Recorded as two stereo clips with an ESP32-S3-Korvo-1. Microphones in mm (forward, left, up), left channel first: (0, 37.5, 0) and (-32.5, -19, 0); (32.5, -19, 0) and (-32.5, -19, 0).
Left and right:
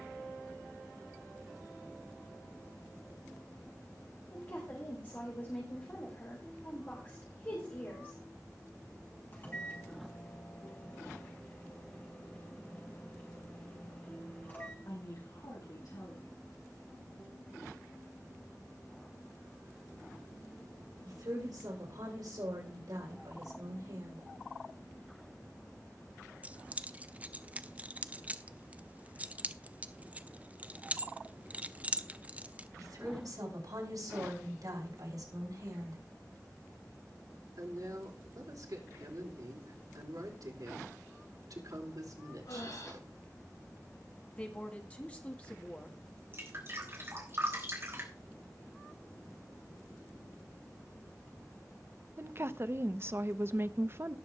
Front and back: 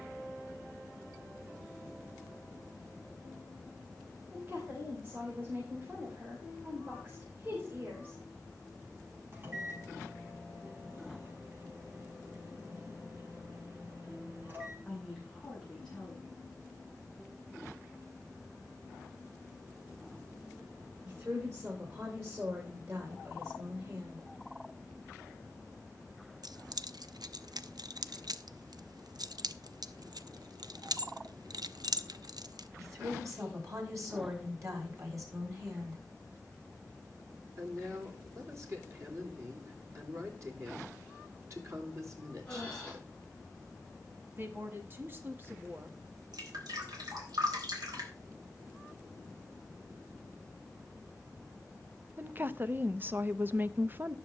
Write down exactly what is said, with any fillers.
And Kathleen saw he was making fun of her and boxed his ears. I need hardly tell you. He threw himself upon his sword and died by his own hand. He threw himself upon his sword and died by his own hand. And now let us get Hammond and write to him to come this minute, she said. They boarded two sloops of war. And Catherine saw he was making fun.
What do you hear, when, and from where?
4.3 s a woman speaking: 115° left, 4.5 m
9.3 s a microwave: 120° left, 4.5 m
14.8 s a woman speaking: 80° left, 6 m
21.0 s a woman speaking: 135° right, 4 m
26.4 s keys jangling: 170° left, 0.5 m
32.8 s a woman speaking: 140° right, 5 m
37.6 s a woman speaking: 140° right, 3 m
42.5 s breathing: 70° left, 6.5 m
44.3 s a woman speaking: 125° left, 1.6 m
46.3 s dripping: 170° right, 3.5 m
52.2 s a woman speaking: 140° right, 0.5 m